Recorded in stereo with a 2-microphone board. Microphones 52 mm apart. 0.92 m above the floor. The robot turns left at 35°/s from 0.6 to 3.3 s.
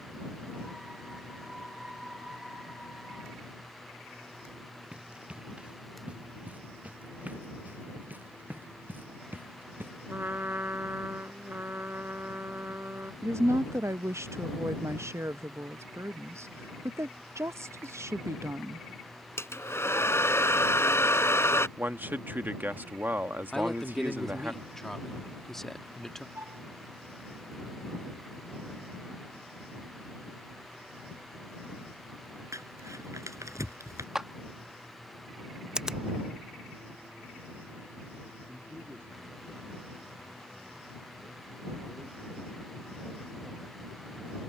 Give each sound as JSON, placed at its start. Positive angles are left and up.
{"t": 4.9, "sound": "running footsteps", "side_deg": -20}
{"t": 10.1, "sound": "a trumpet", "side_deg": -45}
{"t": 13.2, "sound": "a woman speaking", "side_deg": -65}
{"t": 19.4, "sound": "a hair dryer", "side_deg": 60}
{"t": 21.8, "sound": "a man speaking", "side_deg": -40}
{"t": 23.5, "sound": "a woman speaking", "side_deg": 5}
{"t": 26.4, "sound": "a flute", "side_deg": -70}
{"t": 32.5, "sound": "crumpling", "side_deg": -85}
{"t": 34.1, "sound": "a clap", "side_deg": -10}
{"t": 35.8, "sound": "a finger snap", "side_deg": -15}
{"t": 38.5, "sound": "a man speaking", "side_deg": -45}